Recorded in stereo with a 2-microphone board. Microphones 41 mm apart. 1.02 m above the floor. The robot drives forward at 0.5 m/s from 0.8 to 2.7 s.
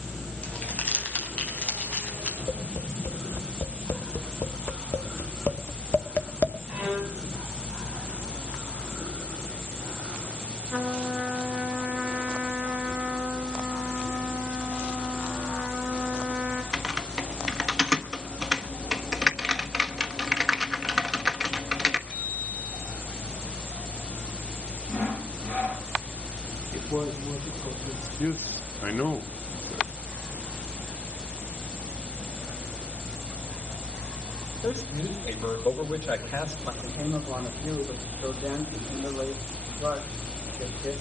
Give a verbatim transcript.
It was more difficult to introduce. I know. First newspaper over which I cast my came upon a few, but so dense and interlaced brush, it hit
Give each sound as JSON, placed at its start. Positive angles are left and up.
{"t": 0.4, "sound": "crumpling", "side_deg": 35, "distance_m": 4.0}
{"t": 2.5, "sound": "tapping", "side_deg": 50, "distance_m": 1.5}
{"t": 6.7, "sound": "a violin", "side_deg": -10, "distance_m": 7.5}
{"t": 10.7, "sound": "a trumpet", "side_deg": 5, "distance_m": 5.0}
{"t": 16.7, "sound": "typing on a keyboard", "side_deg": -5, "distance_m": 1.2}
{"t": 22.1, "sound": "a bicycle bell", "side_deg": -15, "distance_m": 9.0}
{"t": 24.9, "sound": "sawing", "side_deg": 45, "distance_m": 8.5}
{"t": 26.7, "sound": "a man speaking", "side_deg": 10, "distance_m": 7.5}
{"t": 28.2, "sound": "a man speaking", "side_deg": 35, "distance_m": 0.8}
{"t": 34.6, "sound": "a man speaking", "side_deg": 85, "distance_m": 3.5}
{"t": 36.8, "sound": "a man speaking", "side_deg": -50, "distance_m": 5.5}